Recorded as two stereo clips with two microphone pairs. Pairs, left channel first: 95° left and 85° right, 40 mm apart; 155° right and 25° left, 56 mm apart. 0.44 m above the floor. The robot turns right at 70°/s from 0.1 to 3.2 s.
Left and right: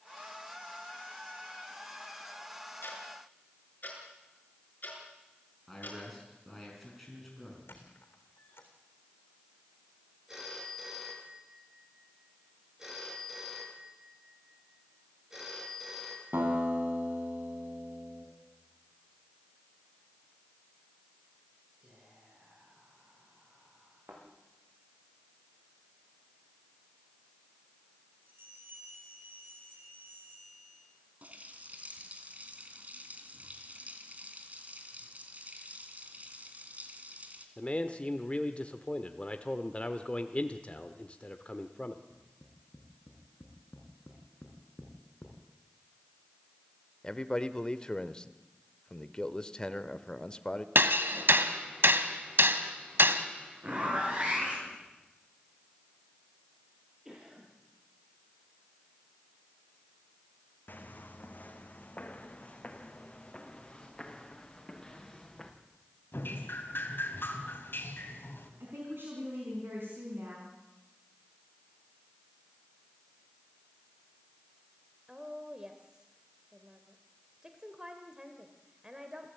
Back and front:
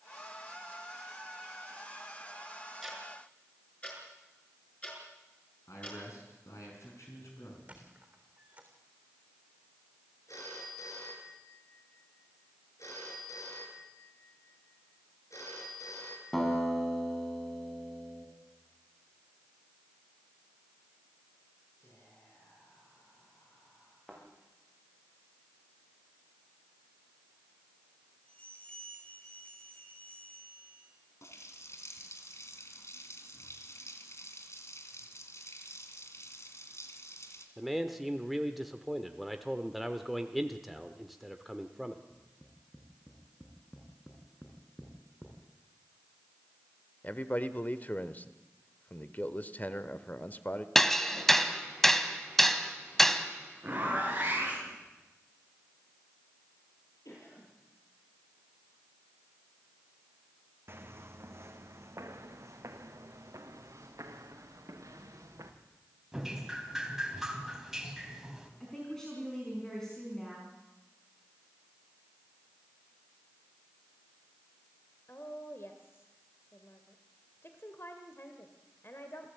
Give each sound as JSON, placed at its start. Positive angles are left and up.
{"t": 2.8, "sound": "ticking", "azimuth_deg": 110, "distance_m": 6.5}
{"t": 5.7, "sound": "a man speaking", "azimuth_deg": -175, "distance_m": 6.0}
{"t": 7.7, "sound": "a squeak", "azimuth_deg": 85, "distance_m": 3.5}
{"t": 10.3, "sound": "a phone ringing", "azimuth_deg": -165, "distance_m": 5.0}
{"t": 16.3, "sound": "a guitar", "azimuth_deg": -75, "distance_m": 4.0}
{"t": 21.8, "sound": "whispering", "azimuth_deg": -155, "distance_m": 7.5}
{"t": 24.1, "sound": "a thud", "azimuth_deg": -75, "distance_m": 8.0}
{"t": 28.3, "sound": "a bell", "azimuth_deg": -90, "distance_m": 7.5}
{"t": 31.2, "sound": "a running tap", "azimuth_deg": -130, "distance_m": 2.5}
{"t": 37.6, "sound": "a man speaking", "azimuth_deg": 110, "distance_m": 1.2}
{"t": 42.1, "sound": "tapping", "azimuth_deg": 125, "distance_m": 6.5}
{"t": 47.0, "sound": "a man speaking", "azimuth_deg": 160, "distance_m": 1.1}
{"t": 50.8, "sound": "hammering", "azimuth_deg": -75, "distance_m": 1.5}
{"t": 53.6, "sound": "a zipper", "azimuth_deg": -35, "distance_m": 7.5}
{"t": 57.0, "sound": "a cough", "azimuth_deg": -160, "distance_m": 9.5}
{"t": 60.7, "sound": "footsteps", "azimuth_deg": 65, "distance_m": 2.0}
{"t": 66.1, "sound": "dripping", "azimuth_deg": 105, "distance_m": 3.0}
{"t": 68.6, "sound": "a woman speaking", "azimuth_deg": -75, "distance_m": 4.5}
{"t": 75.1, "sound": "a woman speaking", "azimuth_deg": -145, "distance_m": 1.8}